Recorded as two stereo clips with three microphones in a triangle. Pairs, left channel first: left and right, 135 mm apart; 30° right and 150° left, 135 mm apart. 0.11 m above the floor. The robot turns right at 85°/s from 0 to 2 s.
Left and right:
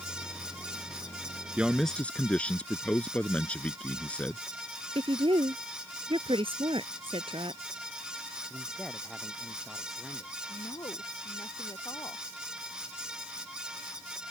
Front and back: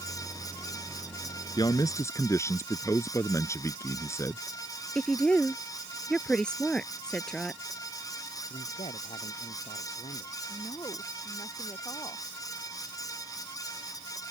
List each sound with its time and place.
1.6 s a man speaking: 20° right; by 4.4 s 15° left
5.0 s a woman speaking: 110° right
8.5 s a man speaking: straight ahead
10.5 s a woman speaking: 30° left